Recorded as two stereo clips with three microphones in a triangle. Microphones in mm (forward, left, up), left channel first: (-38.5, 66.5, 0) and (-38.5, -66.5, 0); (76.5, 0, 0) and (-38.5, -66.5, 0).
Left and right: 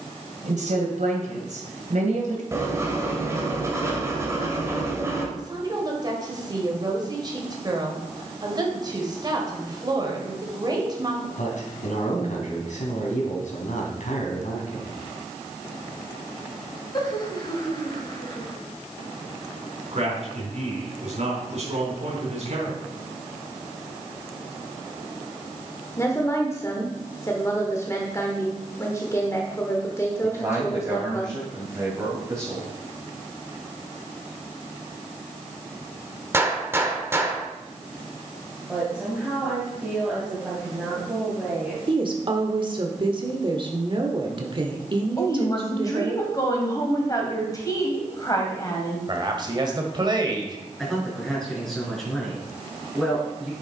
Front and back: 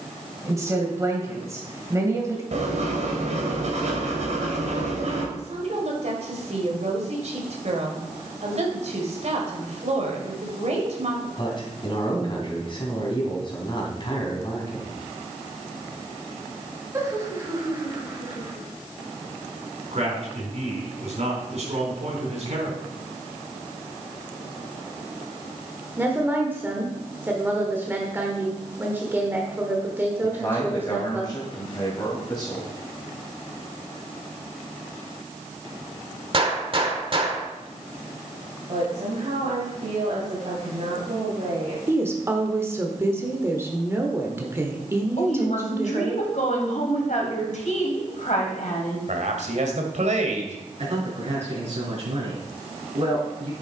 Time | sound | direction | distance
0.4 | a woman speaking | 85° right | 2.5 m
2.5 | writing | 155° right | 2.0 m
5.3 | a woman speaking | 140° right | 2.5 m
11.4 | a man speaking | 80° left | 3 m
16.9 | laughter | 145° left | 4.5 m
19.9 | a man speaking | 120° right | 4.5 m
26.0 | a woman speaking | 145° left | 1.5 m
30.2 | a man speaking | 30° right | 2.5 m
36.3 | a gunshot | 150° right | 1.5 m
38.7 | a woman speaking | 170° right | 3 m
41.9 | a woman speaking | 90° right | 1.3 m
45.2 | a woman speaking | 30° left | 3 m
49.1 | a man speaking | 140° right | 1.8 m
50.8 | a man speaking | 175° left | 5 m